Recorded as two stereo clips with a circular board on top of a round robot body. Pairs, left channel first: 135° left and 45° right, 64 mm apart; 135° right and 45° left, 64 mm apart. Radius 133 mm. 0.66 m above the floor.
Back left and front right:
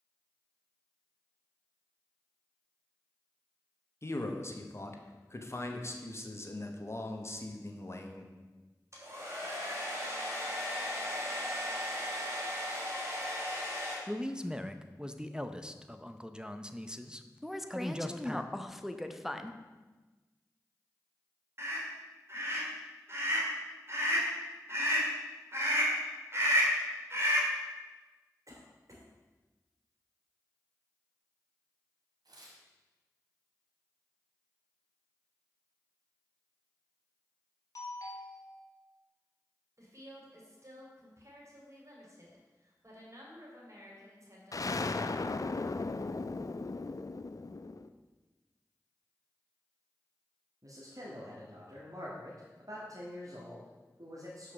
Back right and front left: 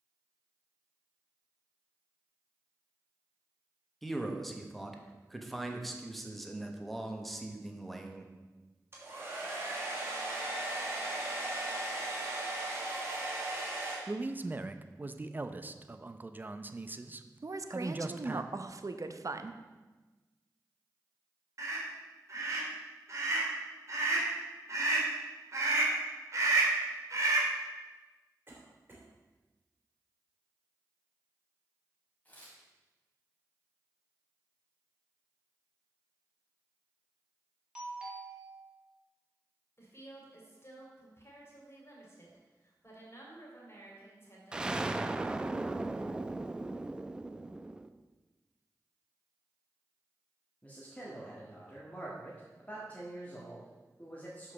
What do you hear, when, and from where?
4.0 s a man speaking: 140° left, 1.3 m
8.9 s a hair dryer: 5° right, 3 m
14.1 s a man speaking: 20° left, 0.7 m
17.4 s a woman speaking: 40° left, 0.8 m
21.6 s a scream: 5° left, 3 m
28.5 s a cough: 10° right, 3 m
32.2 s tearing paper: 65° right, 1.9 m
37.8 s a doorbell: 115° left, 3 m
39.8 s a woman speaking: 85° right, 2.5 m
44.5 s an explosion: 120° left, 0.5 m
50.6 s a man speaking: 65° right, 1.6 m